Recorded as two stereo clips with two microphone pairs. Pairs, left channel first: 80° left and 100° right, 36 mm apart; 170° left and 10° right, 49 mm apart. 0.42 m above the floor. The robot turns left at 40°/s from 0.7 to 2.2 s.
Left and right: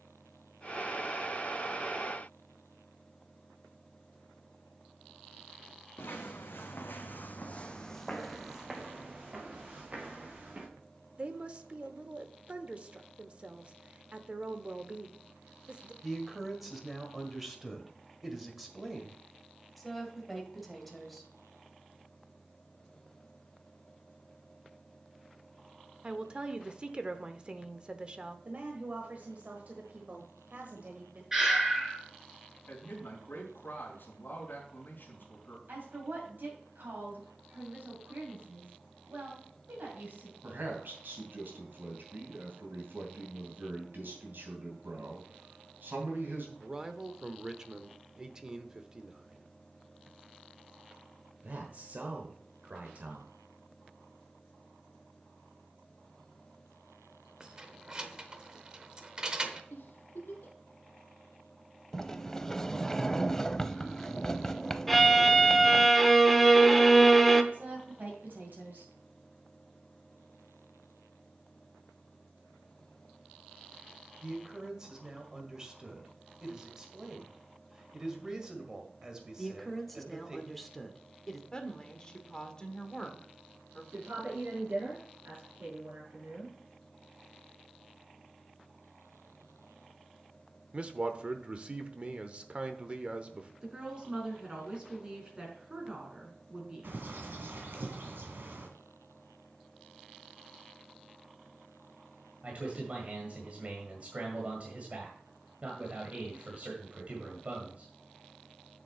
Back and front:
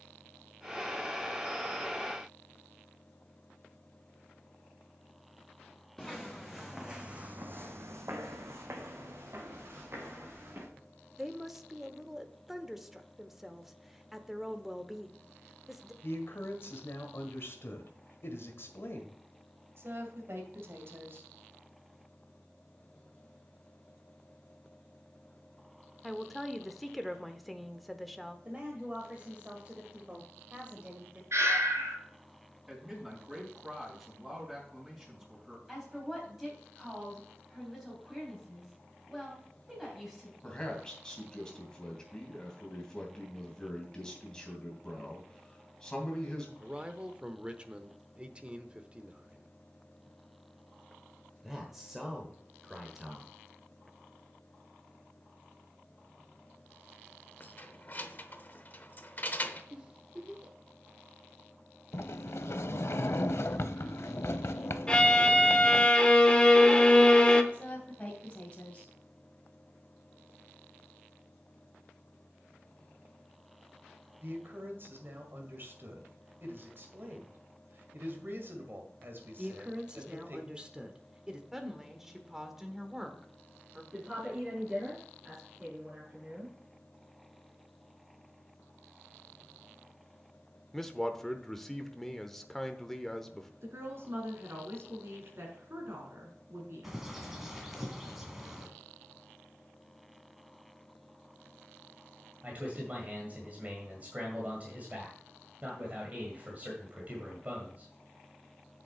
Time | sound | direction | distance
6.0 | footsteps | 85° left | 2.5 m
11.2 | a woman speaking | 85° right | 0.8 m
16.0 | a man speaking | 175° left | 1.4 m
19.8 | a woman speaking | 5° right | 2.5 m
26.0 | a woman speaking | 95° right | 0.7 m
28.4 | a woman speaking | 65° right | 1.4 m
31.3 | breathing | 20° right | 3 m
32.7 | a man speaking | 65° left | 3 m
35.7 | a woman speaking | 90° right | 3 m
40.4 | a man speaking | 110° right | 2.5 m
46.6 | a man speaking | 40° right | 0.8 m
51.4 | a man speaking | 90° right | 1.3 m
57.4 | keys jangling | 160° right | 0.9 m
59.7 | a giggle | 60° left | 2.5 m
61.9 | a sliding door | 155° left | 0.5 m
64.9 | a violin | 155° left | 0.8 m
67.5 | a woman speaking | 125° right | 2.5 m
74.2 | a man speaking | 30° right | 2 m
79.4 | a man speaking | 5° left | 1.1 m
81.5 | a woman speaking | 65° left | 1.3 m
83.9 | a woman speaking | 85° right | 5 m
90.7 | a man speaking | 110° right | 0.8 m
93.6 | a woman speaking | 35° right | 3.5 m
96.8 | a bird | 90° right | 1.9 m
102.4 | a man speaking | 55° right | 1.9 m